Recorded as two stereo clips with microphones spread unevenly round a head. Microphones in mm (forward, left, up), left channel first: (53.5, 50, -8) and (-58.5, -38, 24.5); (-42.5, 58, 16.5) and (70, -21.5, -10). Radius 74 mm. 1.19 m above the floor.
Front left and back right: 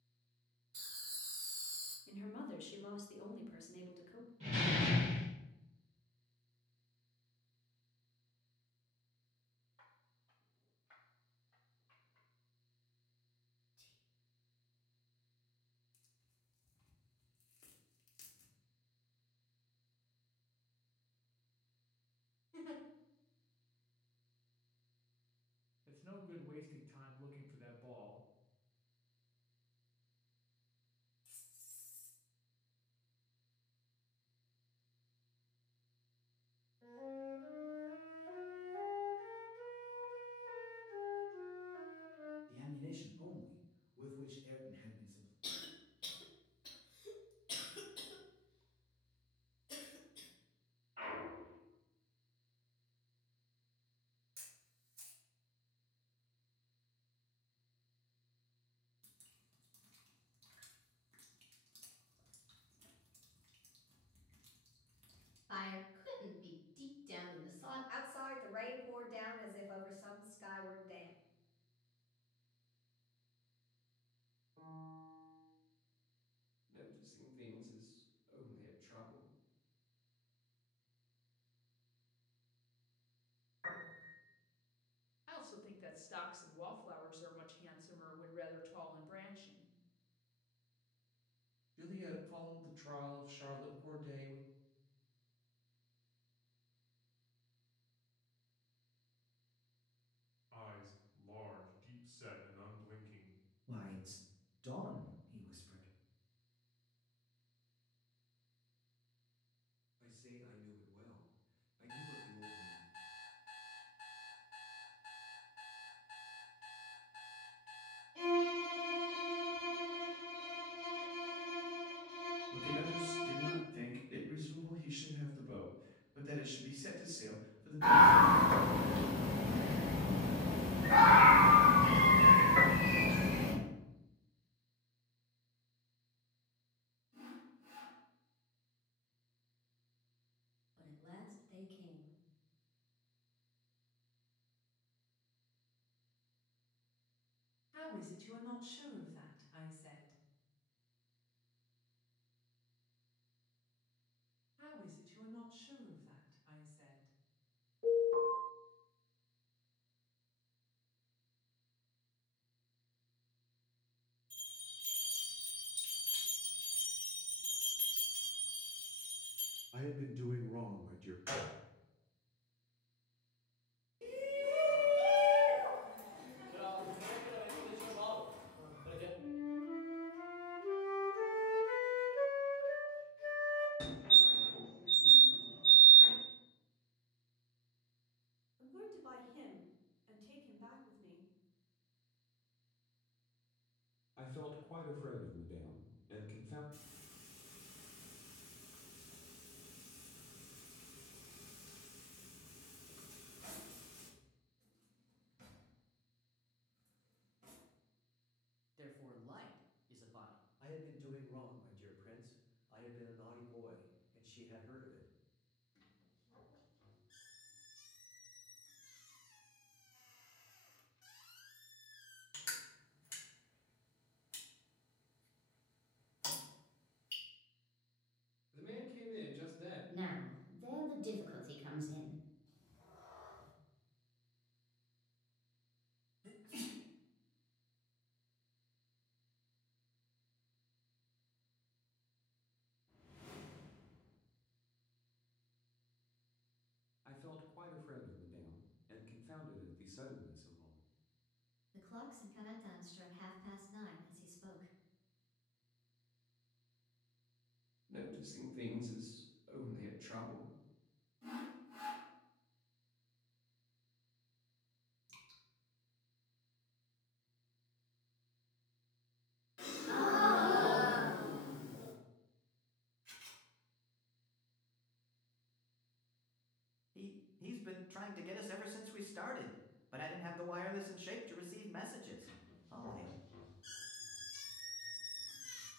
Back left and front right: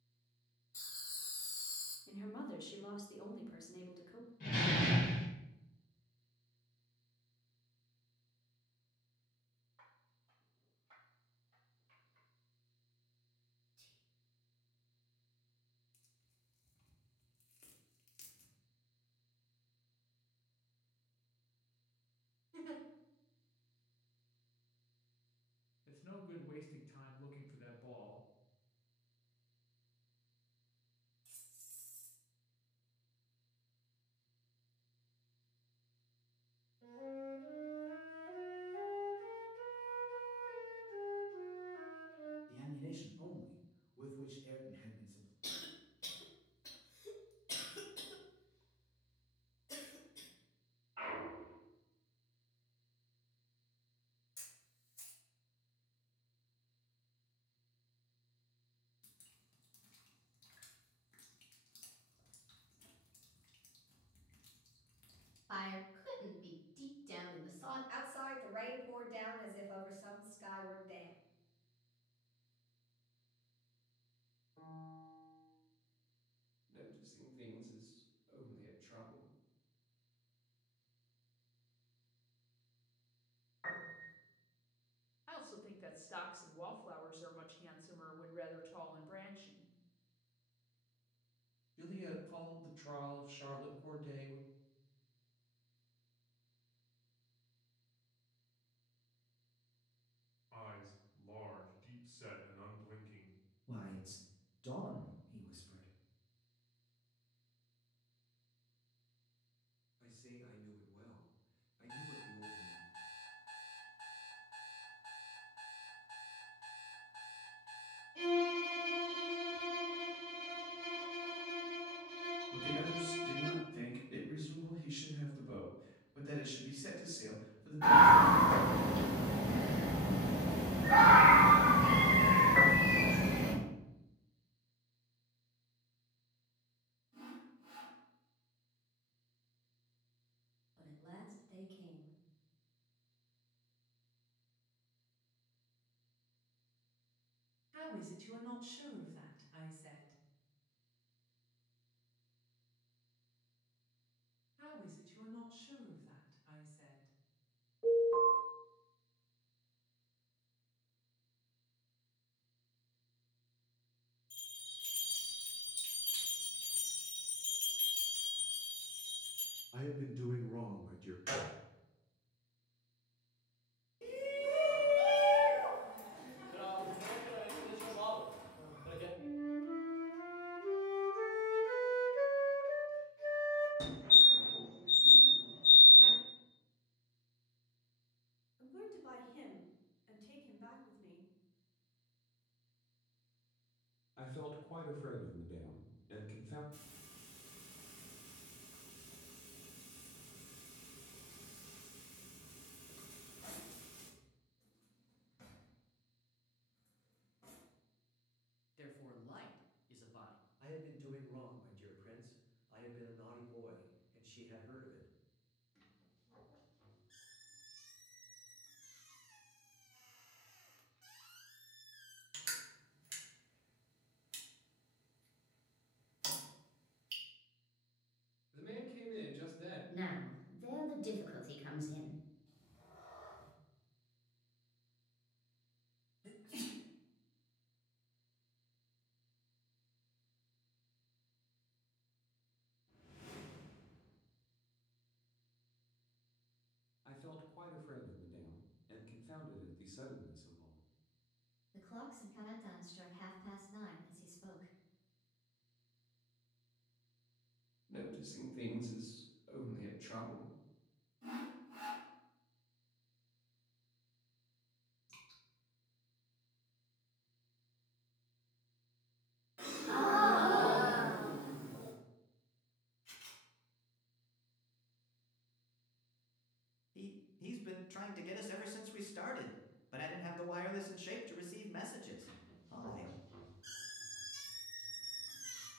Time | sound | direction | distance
0.7 | laughter | 140° right | 1.0 m
2.1 | a woman speaking | 80° left | 0.7 m
4.4 | a door slam | 175° left | 1.0 m
9.8 | footsteps | 130° right | 1.7 m
13.8 | whispering | 55° right | 1.5 m
15.9 | tearing paper | 105° left | 0.6 m
22.5 | a giggle | 35° right | 1.2 m
25.9 | a man speaking | 145° left | 0.5 m
31.2 | keys jangling | 25° right | 1.0 m
36.8 | a flute | 80° right | 1.7 m
42.5 | a man speaking | 170° right | 1.3 m
45.4 | a cough | 75° left | 0.9 m
51.0 | a clunk | 100° right | 1.7 m
54.4 | a camera shutter | 150° right | 1.2 m
59.0 | dripping | 175° left | 0.7 m
65.5 | a woman speaking | 105° right | 1.7 m
67.9 | a woman speaking | 50° right | 1.1 m
74.6 | a piano | 170° right | 0.6 m
76.7 | a man speaking | 85° right | 1.8 m
83.6 | a piano | 155° right | 1.5 m
85.3 | a woman speaking | 70° left | 0.6 m
91.8 | a woman speaking | 155° right | 1.1 m
100.5 | a man speaking | 145° right | 1.3 m
103.7 | a man speaking | 155° right | 0.8 m
110.0 | a man speaking | straight behind | 1.1 m
111.9 | an alarm clock | 85° left | 1.0 m
118.2 | a violin | 45° right | 1.6 m
122.5 | a man speaking | 100° right | 1.9 m
127.8 | a scream | 105° right | 1.7 m
132.6 | a piano | 140° right | 0.8 m
137.1 | sawing | 100° right | 1.9 m
140.8 | a woman speaking | 95° right | 2.0 m
147.7 | a woman speaking | 20° right | 1.4 m
154.6 | a woman speaking | 80° right | 1.3 m
157.8 | an alarm | 110° right | 1.8 m
164.3 | a bell | 170° right | 1.4 m
169.7 | a man speaking | 95° right | 0.8 m
171.3 | a gunshot | 80° right | 1.8 m
174.0 | a shout | 175° right | 1.1 m
179.2 | a flute | 100° left | 0.7 m
183.8 | a fire alarm | 15° right | 1.0 m
188.6 | a woman speaking | 165° left | 0.9 m
194.2 | a man speaking | 100° left | 0.7 m
196.7 | frying | 95° right | 1.5 m
203.1 | cutlery clinking | 150° right | 0.7 m
208.8 | a man speaking | 150° left | 0.6 m
210.6 | a man speaking | 25° right | 1.1 m
215.8 | a squeak | 90° left | 0.6 m
222.3 | crushing | 40° right | 0.9 m
228.5 | a man speaking | 65° right | 1.3 m
229.9 | a woman speaking | 160° left | 0.7 m
232.5 | a cat meowing | 110° left | 1.0 m
236.2 | a sneeze | 110° right | 1.6 m
242.9 | a whoosh | 120° left | 0.6 m
247.1 | a man speaking | 90° left | 0.6 m
251.7 | a woman speaking | 140° right | 0.9 m
257.9 | a man speaking | 175° right | 1.2 m
261.2 | sawing | 85° right | 1.2 m
265.1 | dripping | 130° right | 0.7 m
269.6 | a gasp | 45° left | 0.8 m
273.1 | a camera shutter | 160° right | 1.1 m
276.9 | a man speaking | 130° left | 0.6 m
282.2 | a squeak | 25° left | 1.0 m